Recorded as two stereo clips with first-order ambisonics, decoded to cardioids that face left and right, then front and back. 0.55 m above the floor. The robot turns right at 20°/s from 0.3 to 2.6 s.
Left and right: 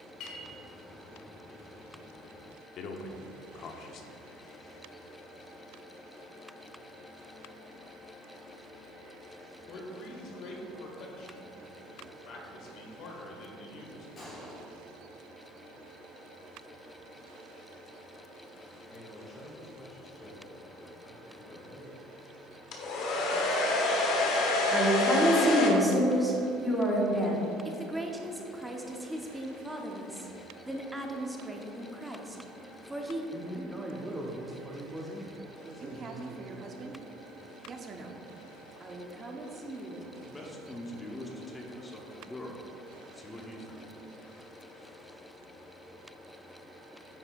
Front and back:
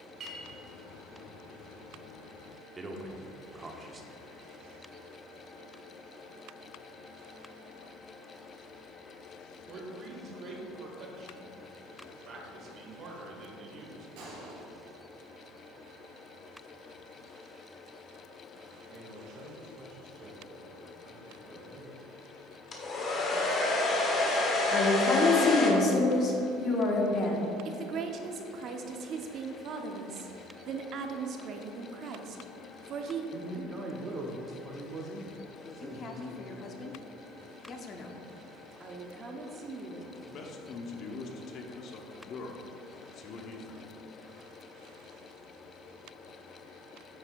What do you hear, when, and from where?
0.2 s a clink: 125° left, 2 m; by 0.5 s 130° left, 2 m
2.8 s a man speaking: 115° left, 0.8 m
9.7 s a man speaking: 130° left, 1.6 m
14.2 s a gunshot: 155° left, 2.5 m
18.9 s a man speaking: 155° left, 3 m
22.7 s a hair dryer: 60° left, 1.3 m
24.7 s a woman speaking: 5° left, 1.4 m
27.6 s a woman speaking: 175° right, 0.7 m
33.3 s a man speaking: 170° right, 0.7 m
35.6 s a woman speaking: 40° right, 0.7 m
38.8 s a woman speaking: 150° right, 0.8 m
40.1 s a man speaking: 20° left, 1.0 m